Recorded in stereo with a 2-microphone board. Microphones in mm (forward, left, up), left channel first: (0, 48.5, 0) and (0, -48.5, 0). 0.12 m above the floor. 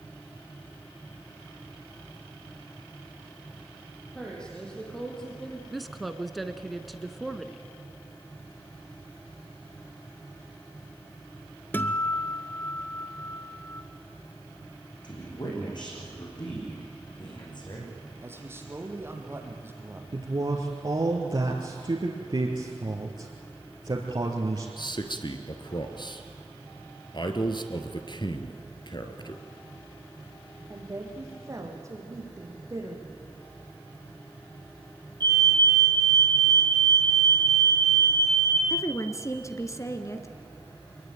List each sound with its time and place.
4.2 s a woman speaking: 10° left (ahead or behind), 4.5 m; by 5.6 s 5° left (ahead or behind), 4 m
5.7 s a woman speaking: centre (ahead or behind), 1.0 m
11.7 s a guitar: 20° left (ahead or behind), 1.0 m
15.0 s a woman speaking: 45° left (ahead or behind), 9 m
18.2 s a man speaking: 25° right (ahead or behind), 4 m
20.1 s a man speaking: 50° right (ahead or behind), 2.5 m
24.8 s a man speaking: 50° left (ahead or behind), 2.0 m
30.7 s a woman speaking: 30° right (ahead or behind), 5 m
35.2 s a fire alarm: 50° right (ahead or behind), 4.5 m
38.7 s a woman speaking: 30° left (ahead or behind), 1.6 m